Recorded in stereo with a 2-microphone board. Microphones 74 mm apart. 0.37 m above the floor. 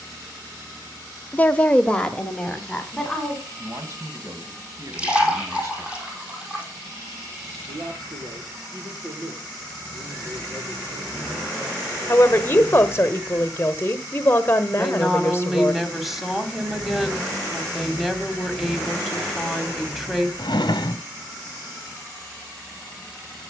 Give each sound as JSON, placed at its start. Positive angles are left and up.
{"t": 1.3, "sound": "a woman speaking", "side_deg": 20, "distance_m": 0.8}
{"t": 3.6, "sound": "a man speaking", "side_deg": -45, "distance_m": 3.5}
{"t": 4.9, "sound": "a splash", "side_deg": -15, "distance_m": 4.5}
{"t": 7.7, "sound": "a man speaking", "side_deg": -65, "distance_m": 6.0}
{"t": 12.1, "sound": "a woman speaking", "side_deg": 30, "distance_m": 1.1}
{"t": 14.7, "sound": "a woman speaking", "side_deg": 0, "distance_m": 2.0}
{"t": 20.4, "sound": "a drawer", "side_deg": 80, "distance_m": 0.8}